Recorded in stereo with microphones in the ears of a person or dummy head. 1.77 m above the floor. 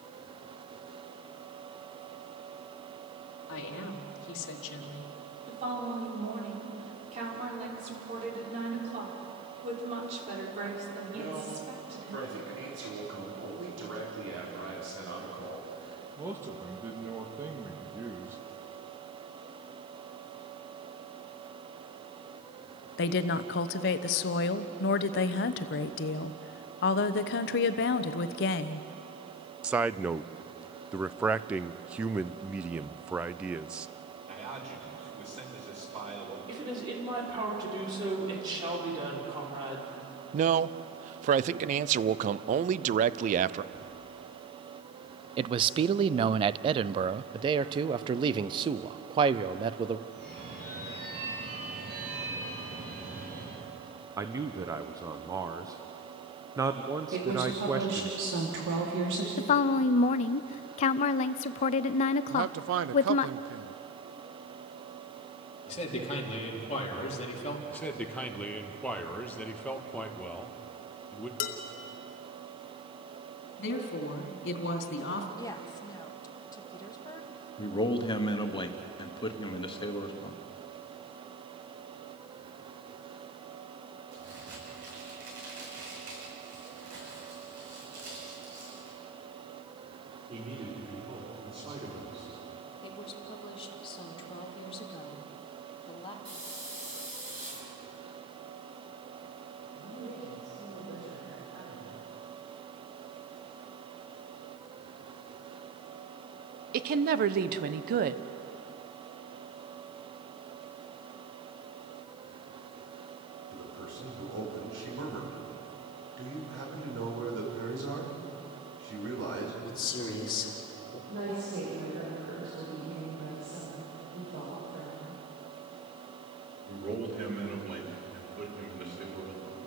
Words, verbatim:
I am, he said gently. The following morning, Count Marlanx reported at nine o'clock, with much better grace than he had suspected. No, Freddy, the answer will come only directly after I have sent out a call. Most of them didn't know a thing we could use. They did not cultivate the soil, nor did they hunt a great deal, although the country abounded with game. Side note, the refracting human medium for ideas. My adjutant was sent as a spy. If it is in my power to do so, it shall be done, comrade. No, for I think an answer will come only directly after. It was speedily known at Edinburgh, a day or two after leaving Suwa. Quaivio met with a... I knew that I was on Mars. Not once did I question. Some twelve years ago. The following morning, Count Marlanx reported at nine o'clock. Have to find a with coupling pin. He said to kindly inquirers that he felt. Said to kindly inquirers that he felt quite well. It would. Therefore, it was the off. Yes. No. To Petersburg. We rolled him in a blanket and put him in a sailor's bunk. He needed to be put inside of us. It was published some twelve years ago. The last. It can never lead to any good. The person who opened, she murmured, "Do you happen to know where the berries are?" She realized it's serious. Nice statement that occurs will be hanged by the sun. He thought that. We rolled him in a blanket and put him in the sailor's bunk.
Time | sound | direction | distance
3.5 | a woman speaking | 80° left | 1.8 m
5.5 | a woman speaking | 45° right (ahead or behind) | 6 m
11.1 | a man speaking | 75° right (ahead or behind) | 4.5 m
16.2 | a man speaking | 15° right (ahead or behind) | 1.8 m
23.0 | a woman speaking | 55° left (ahead or behind) | 0.9 m
29.6 | a man speaking | 10° right (ahead or behind) | 0.6 m
34.3 | a man speaking | 35° right (ahead or behind) | 4.5 m
36.5 | a woman speaking | 25° right (ahead or behind) | 6 m
40.3 | a man speaking | 45° right (ahead or behind) | 0.6 m
43.7 | writing | 40° right (ahead or behind) | 6 m
45.4 | a man speaking | 35° right (ahead or behind) | 0.6 m
47.3 | a man speaking | 30° right (ahead or behind) | 0.8 m
50.1 | a phone ringing | 70° right (ahead or behind) | 9.5 m
54.2 | a man speaking | 10° right (ahead or behind) | 0.7 m
57.1 | a woman speaking | 75° right (ahead or behind) | 3.5 m
59.4 | a woman speaking | 40° left (ahead or behind) | 0.5 m
62.3 | a man speaking | 85° right | 0.8 m
65.7 | a man speaking | 35° left (ahead or behind) | 4 m
67.7 | a man speaking | 5° left (ahead or behind) | 2.0 m
71.4 | dishes clattering | 45° left (ahead or behind) | 1.5 m
73.6 | a woman speaking | 65° left (ahead or behind) | 3.5 m
75.4 | a woman speaking | 15° left (ahead or behind) | 1.8 m
77.6 | a man speaking | 30° left (ahead or behind) | 1.4 m
84.1 | a crack | 60° right (ahead or behind) | 8 m
90.3 | a man speaking | 30° right (ahead or behind) | 5.5 m
92.8 | a woman speaking | 25° left (ahead or behind) | 3 m
96.2 | a hiss | 45° right (ahead or behind) | 6.5 m
99.8 | a man speaking | 75° right (ahead or behind) | 7.5 m
106.7 | a woman speaking | 55° right (ahead or behind) | 1.0 m
113.5 | a man speaking | 70° right (ahead or behind) | 6 m
119.6 | a man speaking | 25° left (ahead or behind) | 4 m
121.1 | a woman speaking | 65° right (ahead or behind) | 7 m
126.7 | a man speaking | 40° right (ahead or behind) | 5 m